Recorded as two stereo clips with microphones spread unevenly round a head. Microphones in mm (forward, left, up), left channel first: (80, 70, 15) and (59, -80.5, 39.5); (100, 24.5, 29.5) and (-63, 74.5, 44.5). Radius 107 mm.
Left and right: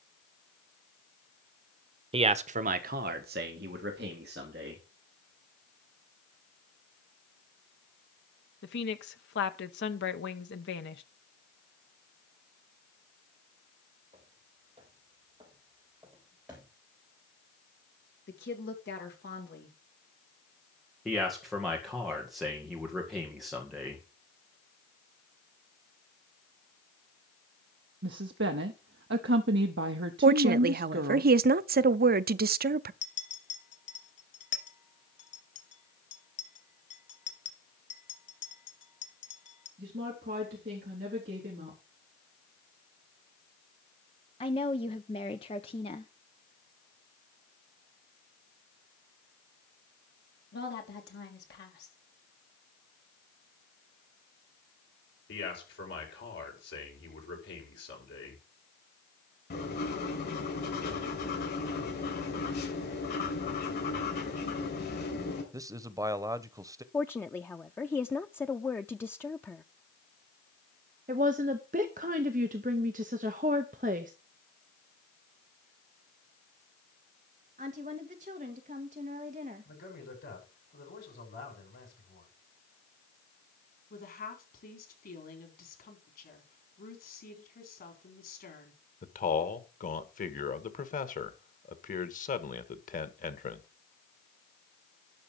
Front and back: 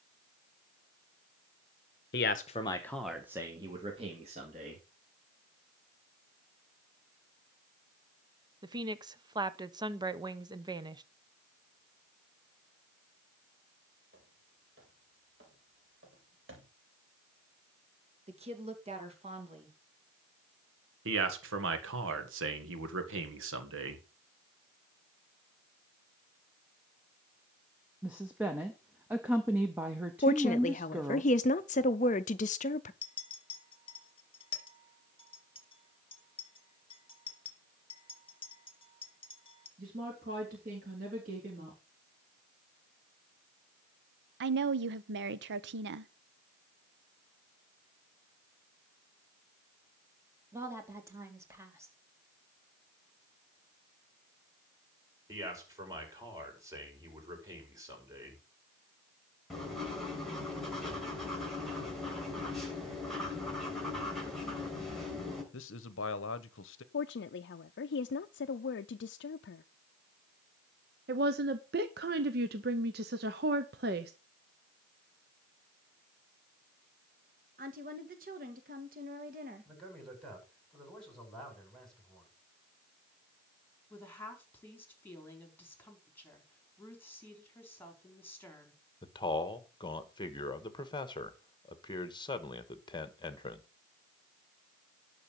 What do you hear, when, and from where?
2.1 s a man speaking: 55° right, 0.9 m; by 4.8 s 140° right, 2.5 m
8.6 s a woman speaking: 100° left, 0.9 m
14.1 s footsteps: 150° right, 4 m; by 16.7 s 175° right, 3 m
18.3 s a woman speaking: 110° left, 3 m
21.1 s a man speaking: 175° left, 1.7 m
28.0 s a woman speaking: 115° right, 0.6 m
30.2 s a woman speaking: 70° right, 0.6 m
33.0 s a clink: 45° left, 2 m
39.8 s a woman speaking: 145° right, 3.5 m
44.4 s a woman speaking: 150° left, 0.7 m
50.5 s a woman speaking: 90° left, 3 m
55.3 s a man speaking: 90° left, 5 m
59.5 s writing: 70° left, 5 m
65.5 s a man speaking: 35° right, 0.8 m
66.9 s a woman speaking: 5° left, 0.5 m
71.1 s a woman speaking: 150° right, 0.6 m
77.6 s a woman speaking: 150° right, 1.3 m
79.7 s a man speaking: 70° left, 6.5 m
83.9 s a woman speaking: 60° left, 4 m
89.0 s a man speaking: 50° left, 1.4 m